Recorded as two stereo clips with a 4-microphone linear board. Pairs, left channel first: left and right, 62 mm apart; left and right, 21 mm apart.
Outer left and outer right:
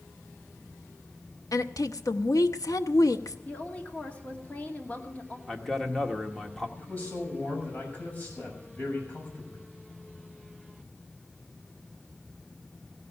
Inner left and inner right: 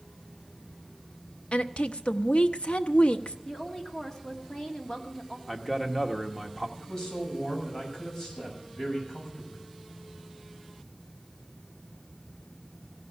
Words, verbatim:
And it takes them weeks and weeks. The only chorus was plain and welcome to all. I've got another in my pocket. It was so warm that I could have slept very comfortably.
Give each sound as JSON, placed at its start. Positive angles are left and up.
{"t": 1.5, "sound": "a woman speaking", "side_deg": 75, "distance_m": 1.0}
{"t": 3.5, "sound": "a woman speaking", "side_deg": 25, "distance_m": 2.5}
{"t": 5.5, "sound": "a man speaking", "side_deg": 10, "distance_m": 1.6}
{"t": 6.8, "sound": "a man speaking", "side_deg": 30, "distance_m": 6.5}